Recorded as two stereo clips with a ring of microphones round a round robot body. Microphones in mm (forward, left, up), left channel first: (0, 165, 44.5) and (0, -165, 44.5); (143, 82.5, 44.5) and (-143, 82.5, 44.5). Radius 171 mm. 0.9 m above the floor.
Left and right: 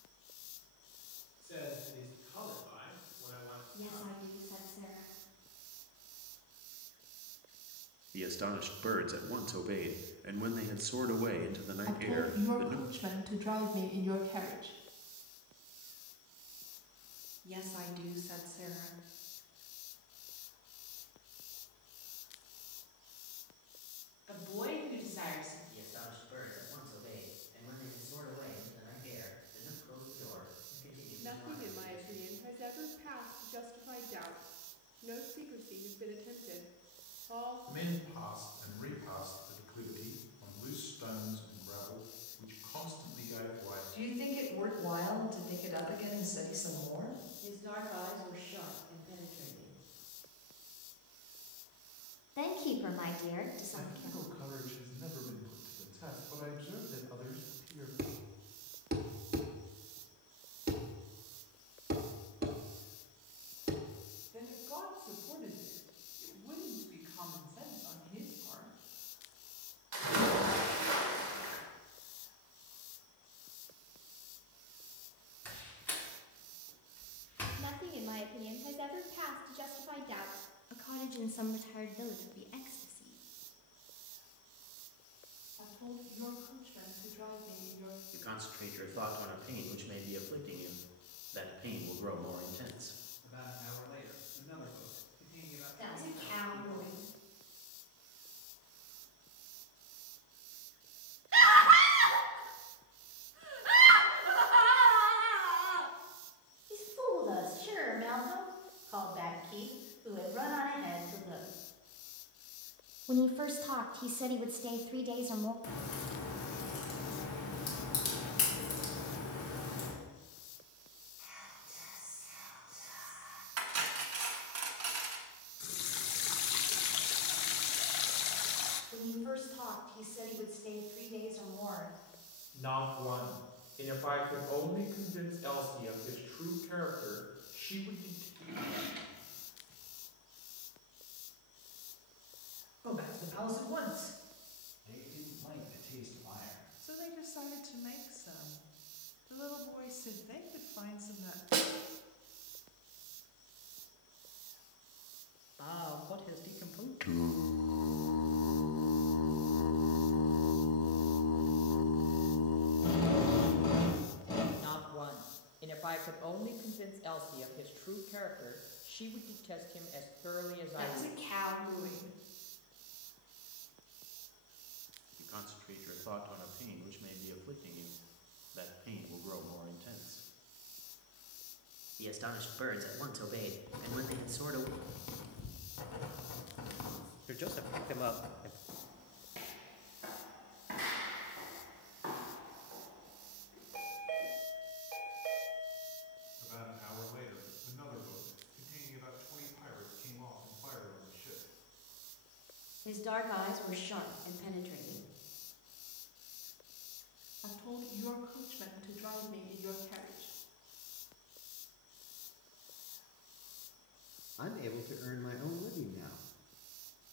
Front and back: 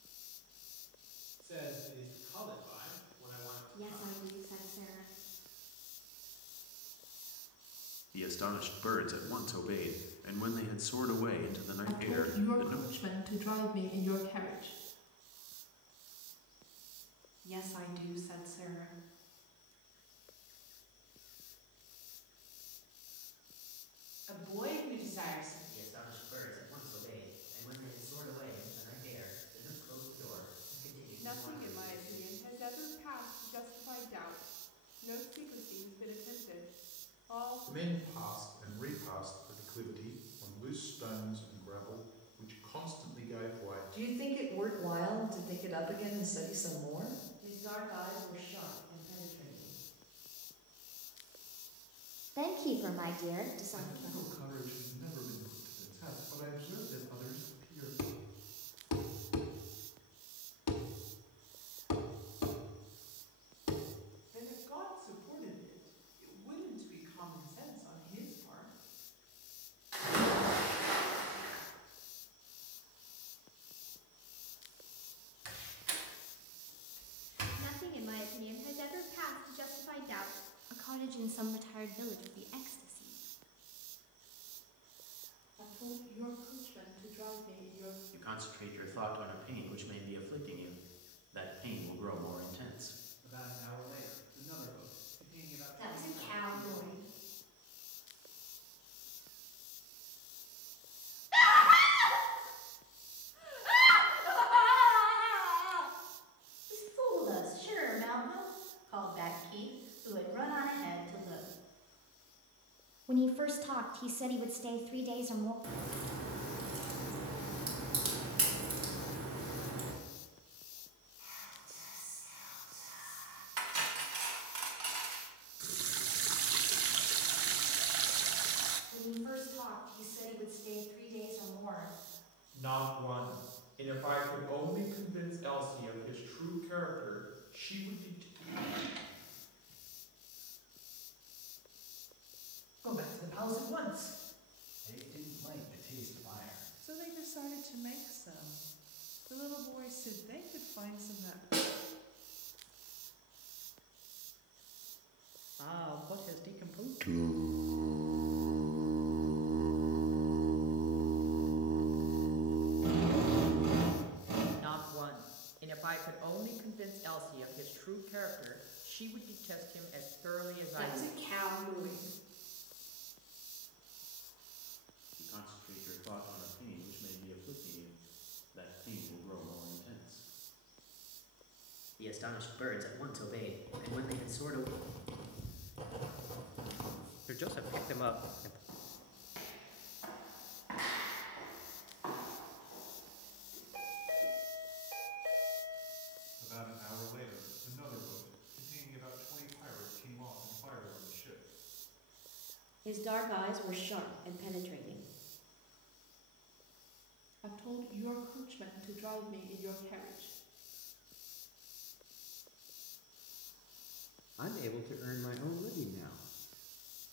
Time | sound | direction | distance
1.4 | a man speaking | 145° left | 3.5 m
3.7 | a woman speaking | 160° left | 1.5 m
8.1 | a man speaking | 30° right | 0.7 m
11.9 | a woman speaking | 15° right | 1.4 m
17.4 | a woman speaking | 155° right | 1.4 m
24.3 | a woman speaking | 150° left | 3 m
25.7 | a man speaking | 160° left | 2.5 m
31.2 | a woman speaking | 25° right | 0.9 m
37.7 | a man speaking | 130° left | 3 m
43.9 | a woman speaking | 130° left | 3 m
47.4 | a woman speaking | 155° right | 1.8 m
52.4 | a woman speaking | 105° left | 1.1 m
53.7 | a man speaking | 175° right | 3 m
58.0 | a thud | 30° right | 0.6 m
64.3 | a woman speaking | 175° right | 2.5 m
69.9 | a splash | 125° right | 1.8 m
75.5 | a door slam | 175° left | 1.4 m
77.6 | a woman speaking | 160° right | 1.2 m
80.7 | a woman speaking | 155° left | 1.0 m
85.6 | a woman speaking | 115° left | 4 m
88.1 | a man speaking | 150° right | 1.4 m
93.2 | a man speaking | 145° left | 1.9 m
95.8 | a woman speaking | 155° left | 4.5 m
101.3 | a scream | 90° right | 0.8 m
106.7 | a woman speaking | 175° right | 2.5 m
113.1 | a woman speaking | 145° right | 0.9 m
115.6 | a crack | 140° left | 1.9 m
121.2 | whispering | 175° right | 2.5 m
123.6 | cutlery clinking | 140° right | 1.0 m
125.6 | a running tap | 135° left | 0.6 m
128.9 | a woman speaking | 175° left | 3 m
132.5 | a woman speaking | 175° left | 2.5 m
138.3 | a drawer | 155° right | 1.1 m
142.8 | a man speaking | 150° right | 2.5 m
144.8 | a man speaking | 125° left | 4 m
146.8 | a woman speaking | 125° left | 1.2 m
151.5 | a snare drum | 120° right | 0.8 m
155.6 | a man speaking | 135° left | 1.1 m
157.0 | singing | 115° left | 0.6 m
162.8 | a drill | 170° left | 1.6 m
164.5 | a woman speaking | 160° left | 0.9 m
170.8 | a woman speaking | 135° left | 2.5 m
175.2 | a man speaking | 75° right | 0.7 m
182.0 | a man speaking | 50° right | 0.9 m
183.7 | writing | 110° left | 1.3 m
187.3 | a man speaking | 35° left | 0.6 m
188.7 | footsteps | 170° right | 1.3 m
193.7 | a chime | 130° right | 1.2 m
196.4 | a man speaking | 115° left | 3 m
202.8 | a woman speaking | 115° left | 1.3 m
207.4 | a woman speaking | 115° left | 1.1 m
214.4 | a man speaking | 40° left | 0.6 m